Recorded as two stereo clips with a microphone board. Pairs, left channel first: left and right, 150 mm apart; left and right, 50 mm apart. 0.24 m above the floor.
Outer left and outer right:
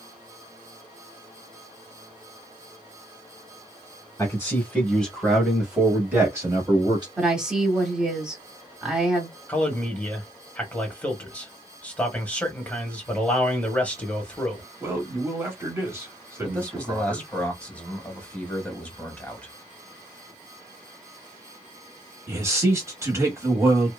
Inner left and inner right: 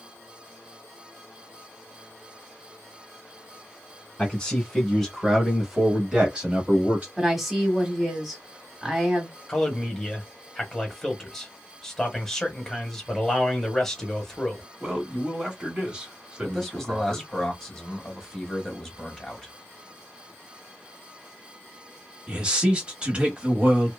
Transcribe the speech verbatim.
I can see figures crowding the forward decks and upper works. But I see what it is. I have... Colored media act like filters, stopping certain kinds but allowing the rest to go through. Well, you will after this. But this was the last paroxysm of a fever that was burnt out. He has ceased to take the world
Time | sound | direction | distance
4.2 | a man speaking | 20° left (ahead or behind) | 1.4 m
7.2 | a woman speaking | 5° right (ahead or behind) | 1.2 m
9.5 | a man speaking | 10° left (ahead or behind) | 1.0 m
14.8 | a man speaking | 20° right (ahead or behind) | 1.2 m
16.4 | a man speaking | 10° left (ahead or behind) | 1.1 m
22.3 | a man speaking | 20° right (ahead or behind) | 1.1 m